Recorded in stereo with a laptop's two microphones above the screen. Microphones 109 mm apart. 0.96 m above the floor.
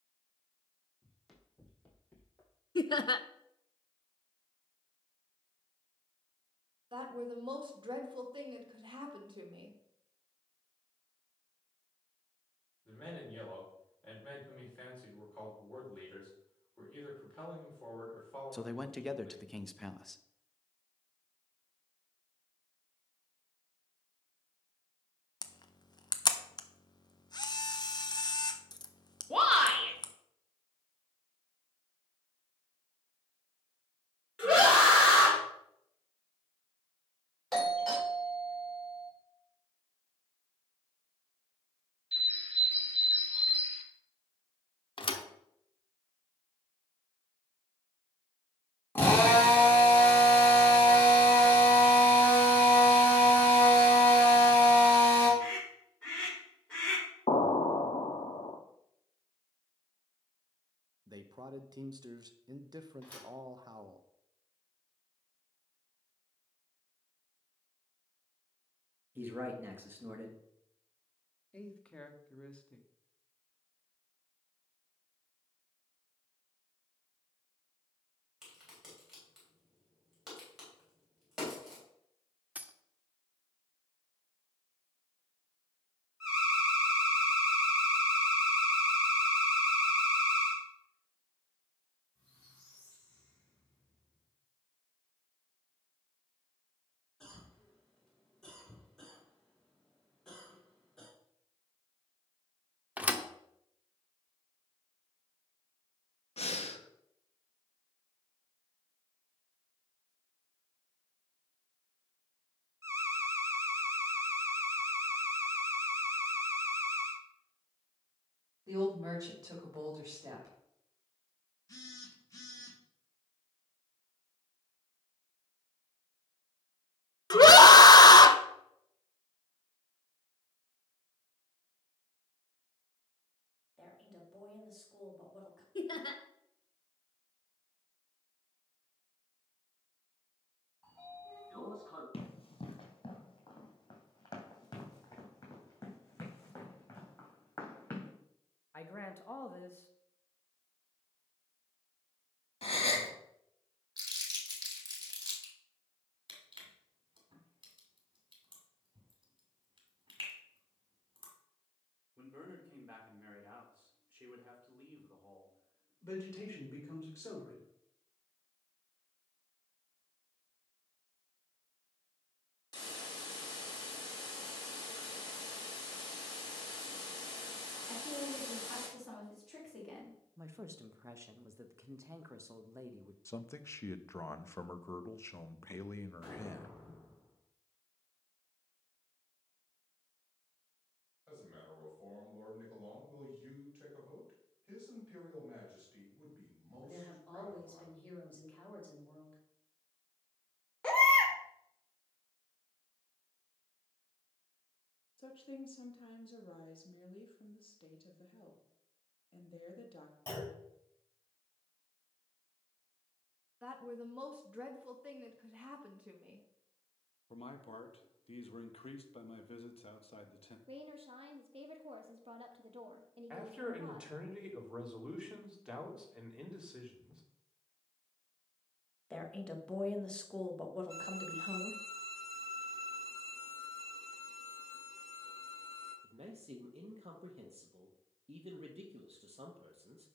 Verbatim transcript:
That were the most dreadful thing that could happen to me. The men in yellow, and men whom he fancied were called ward leaders, were either propelling him forward or So following they him went together to the immediately. king's palace. Why? They prodded teamsters, indifferent to all howl. He's right, Naxus snorted. Eighth characteristic. The old merchant took a bolder step. There ain't a boy in the school but what'll come. Doors closed. I grant all this. When Bernard came back and married Alice, she would have to leave the hall. Vegetation becomes accelerated. I feel like we can touch to some of his tricks again. My first impression was that the cantankerous old lady would... Something she had drawn from her girdle shone palely in her hand. As a matter of form, Lord Nicolon, will you take a vote? His Imperial Majesty would be most There have gratified. Always been heroes and cowards in the world. Such things sometimes arise merely from the state of the health, and there the doctor... That were the most dreadful thing that could happen to me. For my part, these were increased by my visits outside the tent. Rain or shine, his favorite horse is brought up to the door. And he After an hard. eternity of resolutions, doubts, and indecisions... There ain't a boy in the school but what'll come to be hung. It may seem incomprehensible, even ridiculous to some persons,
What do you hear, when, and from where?
1.0 s running footsteps: centre (ahead or behind), 2.5 m; by 2.6 s 25° left (ahead or behind), 1.7 m
2.8 s laughter: 45° left (ahead or behind), 0.6 m
6.9 s a woman speaking: 50° right (ahead or behind), 1.7 m
12.8 s a man speaking: 10° left (ahead or behind), 3.5 m
18.5 s a man speaking: centre (ahead or behind), 0.8 m
25.4 s a camera shutter: 40° left (ahead or behind), 0.6 m
29.3 s a shout: 5° right (ahead or behind), 1.4 m
34.4 s a scream: 10° right (ahead or behind), 4 m
37.5 s a doorbell: 5° left (ahead or behind), 3.5 m
42.1 s a bird: 70° right (ahead or behind), 1.1 m
45.0 s a thud: 50° left (ahead or behind), 0.8 m
49.0 s a drill: 20° left (ahead or behind), 2 m
55.4 s a scream: 10° left (ahead or behind), 3.5 m
57.3 s an explosion: 65° left (ahead or behind), 0.8 m
61.1 s a man speaking: 40° right (ahead or behind), 0.6 m
63.0 s a thud: 15° left (ahead or behind), 3.5 m
69.2 s a man speaking: 20° right (ahead or behind), 1.9 m
71.5 s a man speaking: 10° left (ahead or behind), 1.3 m
78.4 s a crack: 5° right (ahead or behind), 3.5 m
82.5 s a dropped coin: 15° right (ahead or behind), 0.5 m
86.2 s an alarm: 5° right (ahead or behind), 4.5 m
92.2 s a squeak: 15° left (ahead or behind), 5 m
97.2 s a cough: 5° left (ahead or behind), 3.5 m
103.0 s a thud: 15° right (ahead or behind), 0.9 m
106.4 s breathing: 70° left (ahead or behind), 1.0 m
112.8 s an alarm: 25° right (ahead or behind), 0.9 m
118.7 s a woman speaking: 30° right (ahead or behind), 2.5 m
121.7 s a phone buzzing: 30° left (ahead or behind), 1.8 m
127.3 s a scream: 40° left (ahead or behind), 0.6 m
133.8 s a woman speaking: centre (ahead or behind), 2 m
135.8 s laughter: 45° left (ahead or behind), 1.2 m
140.8 s a sliding door: 5° left (ahead or behind), 3.5 m
142.1 s running footsteps: 60° left (ahead or behind), 2 m; by 148.1 s 20° left (ahead or behind), 4 m
148.7 s a man speaking: 20° left (ahead or behind), 1.3 m
152.6 s a gasp: 65° left (ahead or behind), 1.9 m
154.0 s crumpling: 40° right (ahead or behind), 1.7 m
156.3 s crushing: 50° right (ahead or behind), 2.0 m
162.2 s a man speaking: 15° right (ahead or behind), 3.5 m
166.0 s a man speaking: 25° left (ahead or behind), 3 m
172.7 s a hiss: 40° left (ahead or behind), 1.8 m
177.9 s a woman speaking: centre (ahead or behind), 2 m
180.4 s a woman speaking: 25° right (ahead or behind), 0.7 m
183.2 s a man speaking: 25° left (ahead or behind), 0.7 m
186.2 s an explosion: 10° right (ahead or behind), 4.5 m
191.3 s a man speaking: 10° right (ahead or behind), 5 m
196.8 s a woman speaking: 15° left (ahead or behind), 2.5 m
200.8 s a baby crying: 10° left (ahead or behind), 2.5 m
205.2 s a woman speaking: 55° left (ahead or behind), 1.4 m
210.3 s a clunk: 20° left (ahead or behind), 5 m
213.6 s a woman speaking: 10° right (ahead or behind), 1.2 m
217.3 s a man speaking: 65° left (ahead or behind), 0.9 m
220.7 s a woman speaking: 65° right (ahead or behind), 1.3 m
223.3 s a man speaking: 10° right (ahead or behind), 2.5 m
229.1 s a woman speaking: 10° left (ahead or behind), 0.9 m
230.9 s a violin: 35° right (ahead or behind), 1.8 m
236.0 s a man speaking: 70° right (ahead or behind), 0.9 m